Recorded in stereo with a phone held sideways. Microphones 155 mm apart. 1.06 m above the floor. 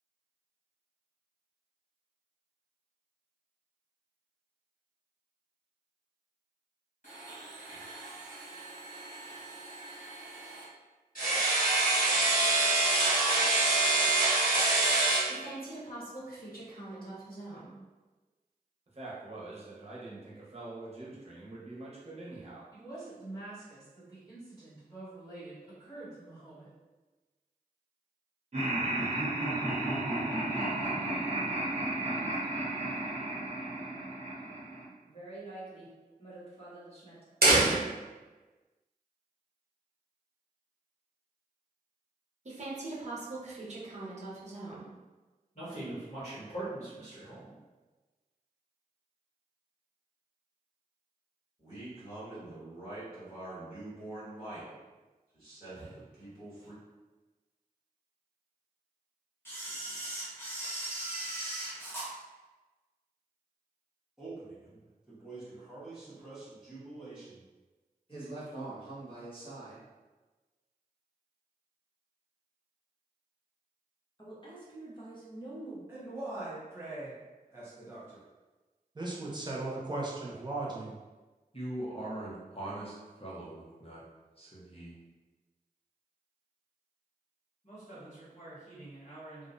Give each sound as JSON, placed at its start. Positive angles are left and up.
{"t": 7.0, "sound": "a blender", "side_deg": 50, "distance_m": 1.6}
{"t": 11.2, "sound": "hammering", "side_deg": 65, "distance_m": 1.1}
{"t": 15.3, "sound": "a woman speaking", "side_deg": 70, "distance_m": 0.8}
{"t": 18.9, "sound": "a man speaking", "side_deg": -45, "distance_m": 0.7}
{"t": 22.7, "sound": "a woman speaking", "side_deg": 25, "distance_m": 1.3}
{"t": 28.5, "sound": "laughter", "side_deg": -45, "distance_m": 0.7}
{"t": 35.0, "sound": "a woman speaking", "side_deg": 40, "distance_m": 1.0}
{"t": 37.4, "sound": "a door slam", "side_deg": -80, "distance_m": 0.7}
{"t": 42.5, "sound": "a woman speaking", "side_deg": -50, "distance_m": 0.6}
{"t": 45.5, "sound": "a man speaking", "side_deg": 45, "distance_m": 1.4}
{"t": 51.6, "sound": "a man speaking", "side_deg": 45, "distance_m": 1.5}
{"t": 55.7, "sound": "breathing", "side_deg": -20, "distance_m": 0.7}
{"t": 59.5, "sound": "a camera shutter", "side_deg": 15, "distance_m": 0.9}
{"t": 64.2, "sound": "a man speaking", "side_deg": -5, "distance_m": 0.9}
{"t": 68.1, "sound": "a man speaking", "side_deg": 35, "distance_m": 1.3}
{"t": 74.2, "sound": "a woman speaking", "side_deg": 30, "distance_m": 0.7}
{"t": 75.9, "sound": "a man speaking", "side_deg": -15, "distance_m": 0.5}
{"t": 79.0, "sound": "a man speaking", "side_deg": -30, "distance_m": 0.5}
{"t": 81.5, "sound": "a man speaking", "side_deg": 40, "distance_m": 0.6}
{"t": 87.6, "sound": "a man speaking", "side_deg": 55, "distance_m": 1.3}